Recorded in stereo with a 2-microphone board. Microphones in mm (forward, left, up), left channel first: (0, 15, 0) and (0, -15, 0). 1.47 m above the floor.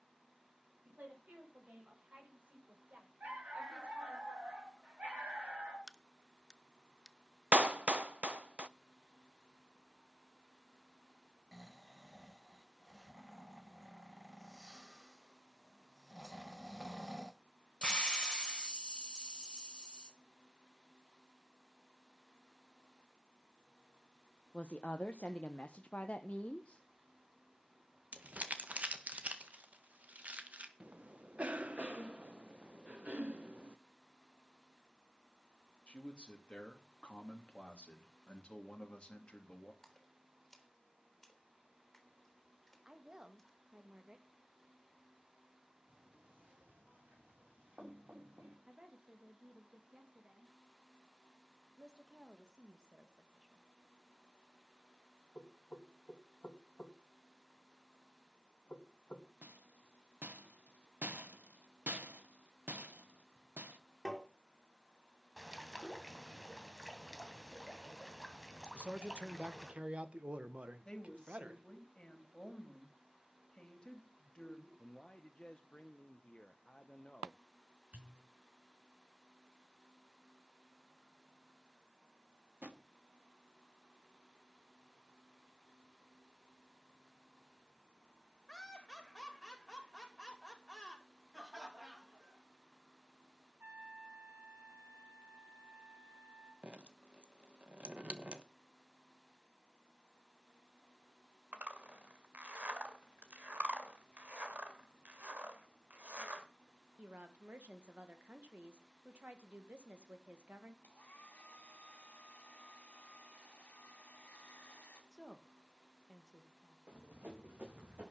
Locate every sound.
0.8 s a woman speaking: 80° right, 7 m; by 4.2 s 60° right (ahead or behind), 6 m
3.2 s a dog barking: 70° right (ahead or behind), 7.5 m
5.9 s a crack: 10° left (ahead or behind), 0.7 m
7.5 s a clap: 45° right (ahead or behind), 0.6 m
11.5 s snoring: 10° right (ahead or behind), 0.7 m
17.8 s a hiss: 25° left (ahead or behind), 1.9 m
24.5 s a woman speaking: 55° left (ahead or behind), 0.9 m
28.1 s crumpling: 65° right (ahead or behind), 1.7 m
30.8 s a cough: 55° right (ahead or behind), 0.8 m
35.9 s a man speaking: 40° left (ahead or behind), 3 m
39.8 s a splash: 5° left (ahead or behind), 3.5 m
42.9 s a woman speaking: 25° right (ahead or behind), 1.7 m
45.9 s knocking: 75° right (ahead or behind), 8 m
48.7 s a woman speaking: 30° right (ahead or behind), 1.9 m
51.8 s a woman speaking: 25° right (ahead or behind), 1.4 m
55.4 s knocking: 80° left, 1.8 m
59.4 s a rattle: 80° right, 1.1 m
64.0 s tapping: centre (ahead or behind), 3.5 m
65.4 s a bird: 10° right (ahead or behind), 2.5 m
68.7 s a man speaking: 55° right (ahead or behind), 1.3 m
70.8 s a woman speaking: 25° left (ahead or behind), 2.5 m
74.8 s a man speaking: 35° left (ahead or behind), 1.0 m
77.9 s a pop: 65° right (ahead or behind), 5 m
82.6 s a drawer: 60° right (ahead or behind), 1.4 m
88.5 s laughter: 20° left (ahead or behind), 5 m
91.3 s laughter: 25° right (ahead or behind), 2.5 m
93.6 s a trumpet: 80° right, 4.5 m
96.6 s dripping: 45° right (ahead or behind), 1.1 m
101.5 s a zipper: 60° right (ahead or behind), 1.9 m
107.0 s a woman speaking: 60° right (ahead or behind), 1.7 m
110.8 s a hair dryer: 70° left (ahead or behind), 3.5 m
115.1 s a woman speaking: centre (ahead or behind), 1.8 m
116.9 s running footsteps: 80° right, 6.5 m; by 118.0 s 75° right (ahead or behind), 6.5 m